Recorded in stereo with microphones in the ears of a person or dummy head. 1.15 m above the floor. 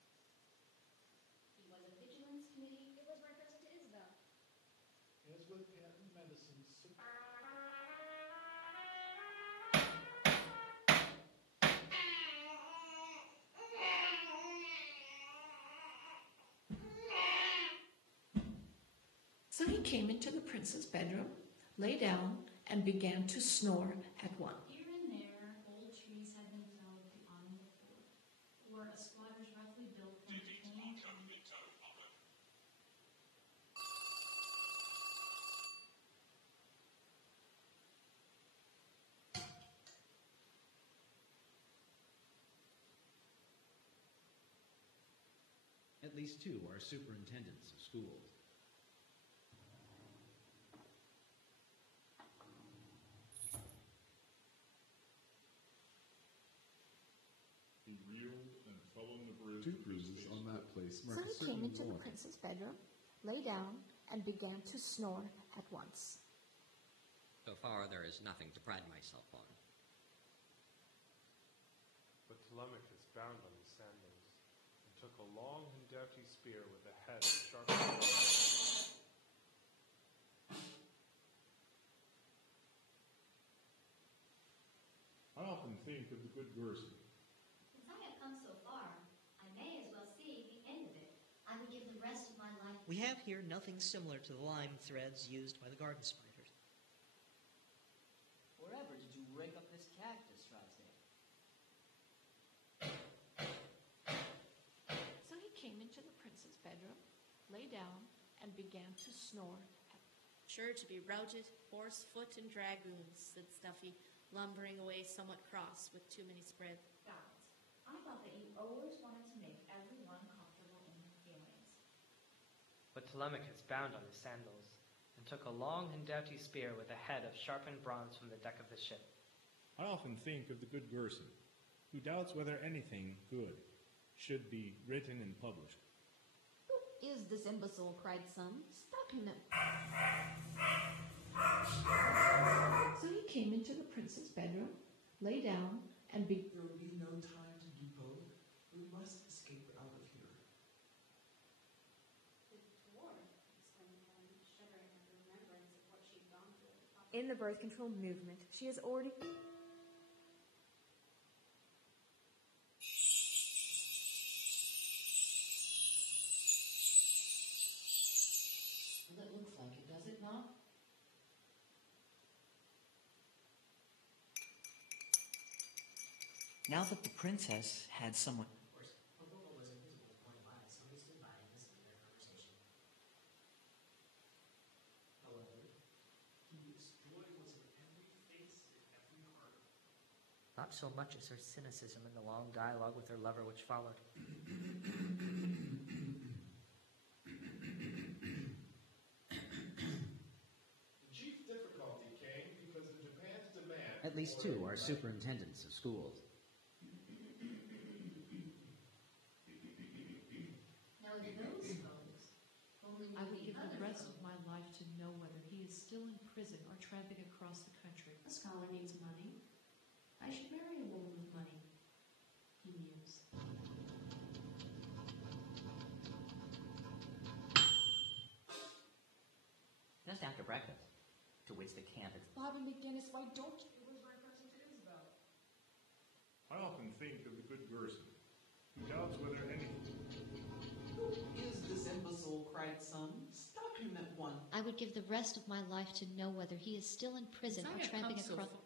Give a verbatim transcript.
He was a vigilance committee. It was my cousin to Isabel. As with patent medicines. So he came into the prince's bedroom, lay down, and began to snore at one. Here and there, old trees had been felled the autumn before, or a squatter's roughly built from cane. At least two are superintendents of schools. He reeled and fell on the bridge. Two bruises on that place. So he came into the prince's bedroom, lay down, and began to snore at once. So far, there is nothing to pride myself on. But Telemachus bound on his sandals and took a long and doughty spear with a head sharp. I often think of the good Gerson. Since I have come so far, I may as well see the end of it. I would give the rest of my life. We have here nothing similar to the lime threads used by the garden spiders. Wherever did you rake up this cactus, Trotsdale? So he came into the prince's bedroom, lay down, and began to snore. Sure to be routed, horse, foot, and dragoons, said Stuffy, lumbering away somewhat cross with too many spread. Guys, I thought that you always wanted to make everyone comfortable in their feelings. But Telemachus bound on his sandals and took a long and doughty spear with a head of sharpened bronze from the deck of the ship. I often think of the good Gerson, who doubts whether anything good should be written and published. Who is this imbecile? Cried some. Stop him. So he came into the prince's bedroom, lay down, and be- There will be no time to depose. We must escape out of here. The dwarf, exclaimed Helen, shuddering at the remembrance of what she'd gone through. In the birth control movement, she has already... Well, it looks like it, does it not? Now that the princess had someone... Of course, Aurora was invisible to point by, so he stood by and listened to their conversation. However, his joy was in every face and every heart. Not so much as her cynicism in the long dialogue with her lover which followed. The chief difficulty came because of Japan's demand... At least two are superintendents of schools. I would give the rest of my life to know whether he is still in prison or tramping across the country. A scholar needs money. I should marry a woman with money, he mused. Just after breakfast, to which the camp is... Bobby McGinnis, why don't you? It was my person to Isabel. I often think of the good Gerson, who doubts whether anything... Who is this imbecile? Cried some. Stop him at once. I would give the rest of my life to know whether he is still in prison or tramping across...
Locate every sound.
1.6 s a woman speaking: 25° left (ahead or behind), 4.5 m
3.0 s a woman speaking: 25° left (ahead or behind), 1.5 m
5.2 s a man speaking: 5° right (ahead or behind), 3 m
7.0 s a trumpet: 35° left (ahead or behind), 3.5 m
9.7 s hammering: 60° right (ahead or behind), 0.6 m
11.9 s a baby crying: 80° right, 6 m
16.7 s a whoosh: 55° right (ahead or behind), 1.6 m
19.5 s a woman speaking: 45° left (ahead or behind), 1.2 m
24.7 s a woman speaking: 75° right (ahead or behind), 4.5 m
30.3 s whispering: 20° right (ahead or behind), 0.9 m
33.8 s a phone ringing: 15° right (ahead or behind), 0.6 m
39.3 s a thud: 45° right (ahead or behind), 2.5 m
46.0 s a man speaking: 40° left (ahead or behind), 0.8 m
49.5 s a drawer: 5° right (ahead or behind), 1.2 m
53.3 s keys jangling: 50° right (ahead or behind), 0.5 m
57.9 s a man speaking: 25° right (ahead or behind), 1.4 m
59.6 s a man speaking: 55° left (ahead or behind), 0.7 m
61.1 s a woman speaking: 15° right (ahead or behind), 0.6 m
67.5 s a man speaking: 50° right (ahead or behind), 0.5 m
72.3 s a man speaking: 20° left (ahead or behind), 1.0 m
77.2 s a clunk: 30° right (ahead or behind), 2.5 m
80.5 s a snare drum: 35° right (ahead or behind), 5 m
85.4 s a man speaking: 20° right (ahead or behind), 1.1 m
87.7 s a woman speaking: 60° right (ahead or behind), 4 m
91.5 s a woman speaking: 80° right, 6.5 m
92.9 s a man speaking: 45° right (ahead or behind), 0.5 m
98.6 s a man speaking: 20° left (ahead or behind), 1.4 m
102.8 s hammering: 5° right (ahead or behind), 3.5 m
105.2 s a woman speaking: centre (ahead or behind), 0.8 m
109.0 s a bell: 45° left (ahead or behind), 2 m
110.5 s a woman speaking: 35° right (ahead or behind), 0.6 m
117.0 s a woman speaking: 30° right (ahead or behind), 5.5 m
123.0 s a man speaking: 5° left (ahead or behind), 0.9 m
129.8 s a man speaking: 25° right (ahead or behind), 0.5 m
136.7 s a woman speaking: 55° right (ahead or behind), 0.5 m
139.5 s a dog barking: 50° left (ahead or behind), 5 m
142.9 s a woman speaking: 40° right (ahead or behind), 0.7 m
146.5 s a woman speaking: 70° right (ahead or behind), 4 m
152.5 s a woman speaking: centre (ahead or behind), 5.5 m
157.1 s a woman speaking: 10° right (ahead or behind), 0.7 m
159.2 s dishes clattering: 5° right (ahead or behind), 1.4 m
162.8 s a drill: 10° right (ahead or behind), 7 m
169.1 s a woman speaking: 40° right (ahead or behind), 5.5 m
174.4 s cutlery clinking: 65° left (ahead or behind), 0.7 m
176.7 s a man speaking: 45° left (ahead or behind), 0.6 m
178.6 s a man speaking: 80° right, 4 m
185.2 s a man speaking: 55° right (ahead or behind), 4 m
187.0 s a man speaking: 85° right, 5.5 m
190.6 s a man speaking: 55° right (ahead or behind), 0.6 m
194.2 s a cough: 70° right (ahead or behind), 2 m
201.0 s a man speaking: 35° left (ahead or behind), 4.5 m
204.0 s a man speaking: 15° right (ahead or behind), 0.7 m
206.8 s a cough: 80° right, 4.5 m
211.0 s a woman speaking: 75° right (ahead or behind), 6 m
213.2 s a woman speaking: 60° left (ahead or behind), 1.0 m
218.2 s a woman speaking: 70° left (ahead or behind), 2 m
223.3 s a microwave: 75° right (ahead or behind), 0.6 m
228.5 s a snare drum: 65° right (ahead or behind), 4.5 m
230.1 s a man speaking: 10° right (ahead or behind), 1.3 m
232.4 s a woman speaking: 20° right (ahead or behind), 1.5 m
233.7 s a woman speaking: 60° right (ahead or behind), 6 m
236.5 s a man speaking: 45° right (ahead or behind), 1.1 m
238.8 s a microwave: 15° right (ahead or behind), 7 m
241.0 s a woman speaking: 15° left (ahead or behind), 3 m
244.5 s a woman speaking: 25° left (ahead or behind), 0.7 m
247.5 s a woman speaking: 50° right (ahead or behind), 1.0 m